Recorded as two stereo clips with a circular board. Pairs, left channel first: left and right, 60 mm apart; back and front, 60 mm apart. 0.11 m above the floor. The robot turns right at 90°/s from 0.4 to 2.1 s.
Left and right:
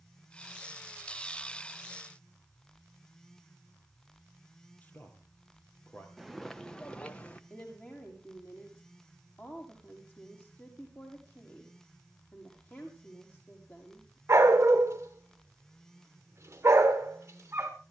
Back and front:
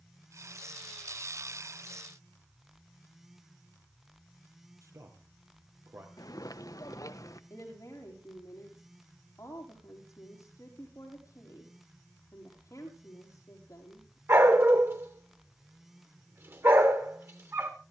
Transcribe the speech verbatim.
Stop. Quiet. In a very few minutes, all the huntsmen stood before the cave, and the handsomest of them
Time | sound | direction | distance
4.8 | a man speaking | 30° left | 3 m
6.2 | footsteps | 175° right | 0.8 m
7.5 | a woman speaking | 145° left | 5.5 m
14.3 | a dog barking | 45° right | 2.5 m